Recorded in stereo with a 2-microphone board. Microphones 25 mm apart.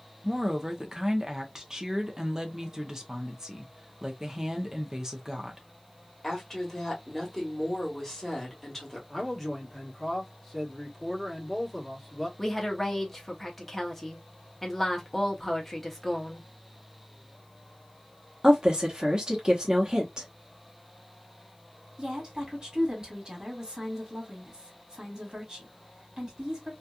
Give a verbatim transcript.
Moreover, the kind act cheered and led me through despondency, like the hand and face of God. After that, nothing more was said until the... I will join Pencroft, said the reporter, and both of us, but... We had a rage for practicality, and laughed all poetry to scorn. Of this at first it gives no hint. Yet that which drew them to each other was signs of loveliness, signs of virtue, and these were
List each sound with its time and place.
0.2 s a woman speaking: 25° right (ahead or behind), 0.6 m
6.2 s a woman speaking: 15° left (ahead or behind), 1.5 m
9.1 s a man speaking: 5° left (ahead or behind), 1.2 m
12.4 s a woman speaking: 10° left (ahead or behind), 0.7 m
18.4 s a woman speaking: 35° right (ahead or behind), 1.0 m
22.0 s a woman speaking: 35° right (ahead or behind), 1.7 m